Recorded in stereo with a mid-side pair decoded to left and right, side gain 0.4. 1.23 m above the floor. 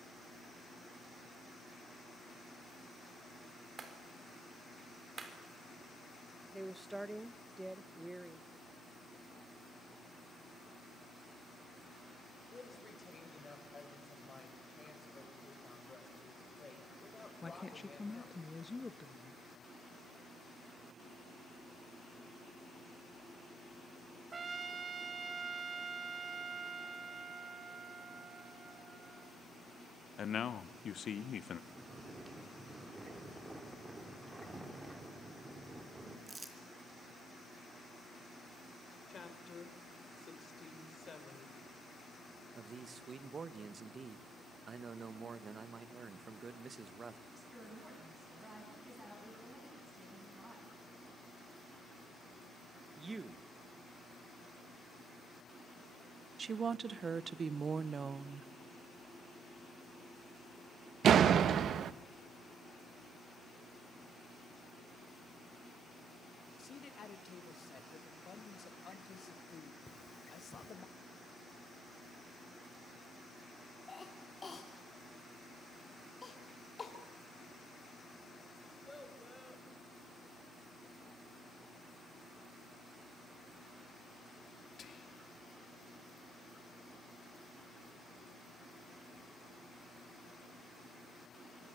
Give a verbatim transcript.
They were starting dead weary. Why can't she come out to me as you have done? And now you see Ethan. Chapter sixty-seven. Of these Swedenborgians, indeed, I know no more than I might learn from good Missus Ruff. You. She wanted her to be more known. Seated at a table set with abundance of untouched food, I saw the.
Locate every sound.
3.8 s a clap: 50° right, 4 m
6.5 s a woman speaking: 15° right, 0.8 m
12.5 s a woman speaking: 30° left, 7 m
17.4 s a woman speaking: 25° left, 1.1 m
24.3 s a trumpet: 45° right, 1.9 m
30.2 s a man speaking: 55° left, 1.1 m
31.7 s snoring: 25° right, 3.5 m
36.3 s crumpling: 35° right, 3.5 m
39.1 s a woman speaking: 45° left, 4.5 m
42.5 s a man speaking: 50° right, 1.3 m
47.3 s a woman speaking: 20° right, 8.5 m
53.0 s a man speaking: 35° right, 1.2 m
56.4 s a woman speaking: 50° right, 0.7 m
61.0 s a door slam: 65° right, 0.9 m
66.6 s a man speaking: 55° left, 1.8 m
69.9 s cutlery clinking: straight ahead, 3.5 m
73.9 s a cough: 30° left, 2.5 m
78.6 s a child speaking: 10° left, 3.5 m
84.8 s whispering: 50° left, 2.5 m